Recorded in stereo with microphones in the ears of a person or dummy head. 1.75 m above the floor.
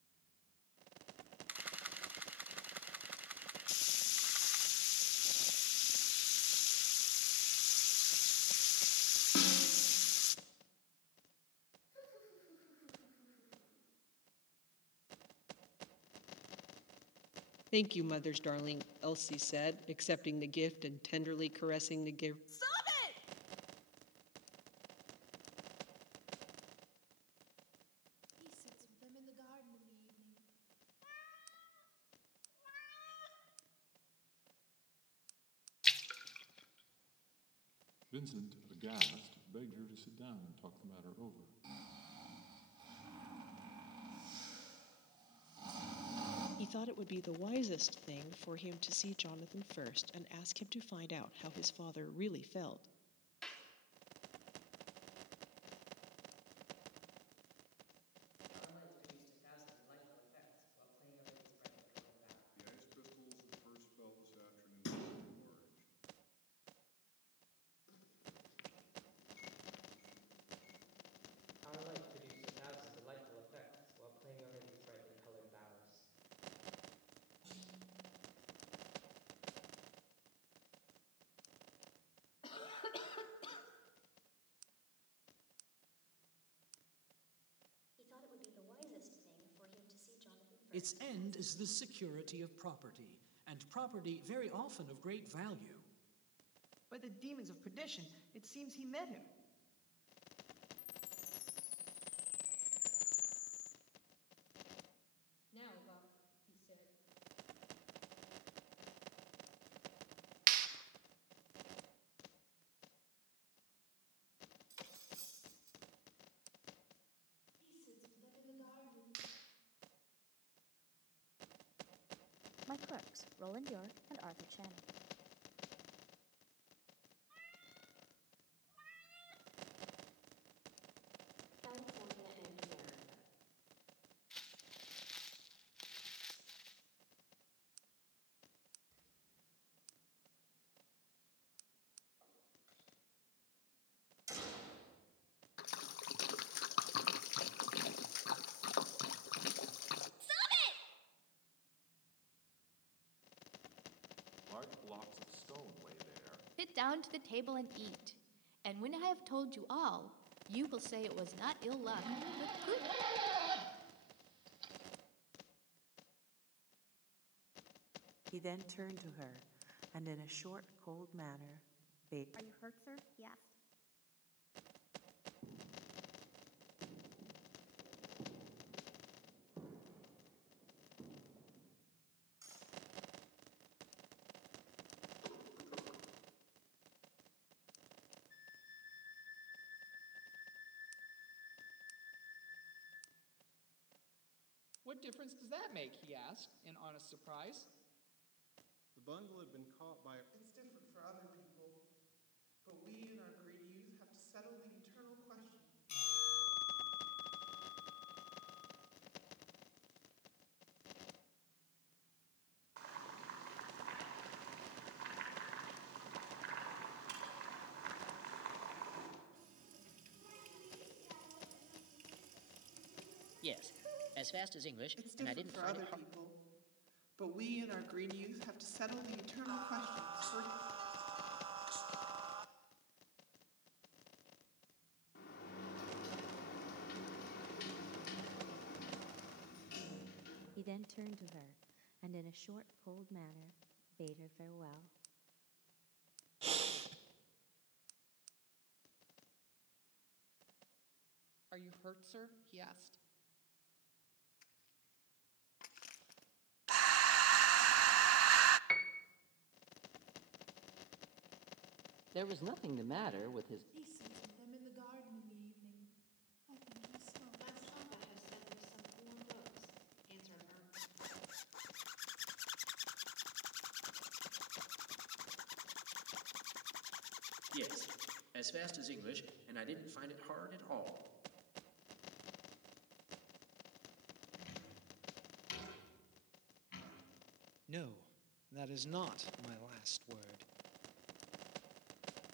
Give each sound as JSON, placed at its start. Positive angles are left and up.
{"t": 1.5, "sound": "a camera shutter", "side_deg": -10, "distance_m": 1.2}
{"t": 3.7, "sound": "frying", "side_deg": 75, "distance_m": 0.8}
{"t": 9.3, "sound": "a snare drum", "side_deg": 75, "distance_m": 4.0}
{"t": 11.9, "sound": "laughter", "side_deg": 25, "distance_m": 9.5}
{"t": 17.7, "sound": "a woman speaking", "side_deg": 40, "distance_m": 0.6}
{"t": 22.5, "sound": "a shout", "side_deg": 20, "distance_m": 1.0}
{"t": 28.4, "sound": "a woman speaking", "side_deg": -85, "distance_m": 3.5}
{"t": 31.0, "sound": "a cat meowing", "side_deg": 55, "distance_m": 3.0}
{"t": 35.8, "sound": "a splash", "side_deg": 5, "distance_m": 0.9}
{"t": 38.1, "sound": "a man speaking", "side_deg": -30, "distance_m": 1.9}
{"t": 41.6, "sound": "snoring", "side_deg": -20, "distance_m": 7.0}
{"t": 46.6, "sound": "a woman speaking", "side_deg": 40, "distance_m": 0.5}
{"t": 53.4, "sound": "a clap", "side_deg": 5, "distance_m": 4.5}
{"t": 58.5, "sound": "a man speaking", "side_deg": 50, "distance_m": 10.0}
{"t": 62.5, "sound": "a man speaking", "side_deg": 55, "distance_m": 3.5}
{"t": 64.8, "sound": "a thud", "side_deg": 65, "distance_m": 5.5}
{"t": 67.9, "sound": "a microwave", "side_deg": 60, "distance_m": 1.4}
{"t": 71.6, "sound": "a man speaking", "side_deg": -5, "distance_m": 5.5}
{"t": 77.4, "sound": "a snare drum", "side_deg": -30, "distance_m": 9.0}
{"t": 82.4, "sound": "a cough", "side_deg": 35, "distance_m": 3.5}
{"t": 88.0, "sound": "a woman speaking", "side_deg": 0, "distance_m": 6.0}
{"t": 90.7, "sound": "a man speaking", "side_deg": -75, "distance_m": 1.8}
{"t": 96.9, "sound": "a man speaking", "side_deg": -5, "distance_m": 1.6}
{"t": 100.8, "sound": "a chime", "side_deg": 40, "distance_m": 0.8}
{"t": 105.5, "sound": "a woman speaking", "side_deg": 30, "distance_m": 4.0}
{"t": 110.5, "sound": "a clap", "side_deg": -50, "distance_m": 2.5}
{"t": 114.7, "sound": "cutlery clinking", "side_deg": -15, "distance_m": 4.0}
{"t": 117.6, "sound": "a woman speaking", "side_deg": 30, "distance_m": 8.0}
{"t": 119.2, "sound": "a clap", "side_deg": -85, "distance_m": 8.0}
{"t": 122.7, "sound": "a woman speaking", "side_deg": -20, "distance_m": 0.5}
{"t": 127.3, "sound": "a cat meowing", "side_deg": -5, "distance_m": 3.0}
{"t": 131.6, "sound": "a woman speaking", "side_deg": -25, "distance_m": 7.0}
{"t": 134.3, "sound": "crumpling", "side_deg": 5, "distance_m": 1.7}
{"t": 138.9, "sound": "a door slam", "side_deg": -20, "distance_m": 8.5}
{"t": 145.6, "sound": "a splash", "side_deg": 65, "distance_m": 0.8}
{"t": 150.2, "sound": "a shout", "side_deg": -25, "distance_m": 2.0}
{"t": 154.5, "sound": "a man speaking", "side_deg": -10, "distance_m": 2.5}
{"t": 156.6, "sound": "a woman speaking", "side_deg": -55, "distance_m": 1.0}
{"t": 161.8, "sound": "a zipper", "side_deg": -30, "distance_m": 3.0}
{"t": 168.3, "sound": "a woman speaking", "side_deg": -15, "distance_m": 0.8}
{"t": 172.3, "sound": "a woman speaking", "side_deg": 10, "distance_m": 0.6}
{"t": 175.4, "sound": "footsteps", "side_deg": -45, "distance_m": 3.5}
{"t": 182.4, "sound": "cutlery clinking", "side_deg": -15, "distance_m": 5.5}
{"t": 185.2, "sound": "a rattle", "side_deg": 25, "distance_m": 3.5}
{"t": 188.3, "sound": "a flute", "side_deg": 55, "distance_m": 2.5}
{"t": 194.8, "sound": "a woman speaking", "side_deg": -35, "distance_m": 1.7}
{"t": 199.0, "sound": "a man speaking", "side_deg": -70, "distance_m": 1.2}
{"t": 200.3, "sound": "a woman speaking", "side_deg": -75, "distance_m": 7.0}
{"t": 205.9, "sound": "a bell", "side_deg": 45, "distance_m": 6.0}
{"t": 212.8, "sound": "boiling", "side_deg": -60, "distance_m": 8.5}
{"t": 219.3, "sound": "a running tap", "side_deg": -40, "distance_m": 2.0}
{"t": 223.4, "sound": "a man speaking", "side_deg": -25, "distance_m": 0.7}
{"t": 225.0, "sound": "a woman speaking", "side_deg": -70, "distance_m": 3.5}
{"t": 229.4, "sound": "singing", "side_deg": -25, "distance_m": 1.0}
{"t": 235.2, "sound": "a sliding door", "side_deg": 60, "distance_m": 3.0}
{"t": 240.6, "sound": "a woman speaking", "side_deg": -55, "distance_m": 0.5}
{"t": 246.4, "sound": "breathing", "side_deg": -35, "distance_m": 1.0}
{"t": 251.5, "sound": "a woman speaking", "side_deg": -35, "distance_m": 1.2}
{"t": 254.4, "sound": "crushing", "side_deg": 45, "distance_m": 1.2}
{"t": 256.7, "sound": "breathing", "side_deg": -85, "distance_m": 0.7}
{"t": 258.7, "sound": "a piano", "side_deg": 5, "distance_m": 1.2}
{"t": 262.1, "sound": "a woman speaking", "side_deg": -30, "distance_m": 0.8}
{"t": 263.7, "sound": "a woman speaking", "side_deg": -40, "distance_m": 4.0}
{"t": 267.4, "sound": "a woman speaking", "side_deg": 40, "distance_m": 6.5}
{"t": 270.7, "sound": "a zipper", "side_deg": 60, "distance_m": 0.5}
{"t": 277.5, "sound": "a man speaking", "side_deg": -70, "distance_m": 2.5}
{"t": 284.4, "sound": "a cupboard door", "side_deg": 65, "distance_m": 8.5}
{"t": 287.7, "sound": "a man speaking", "side_deg": -45, "distance_m": 0.6}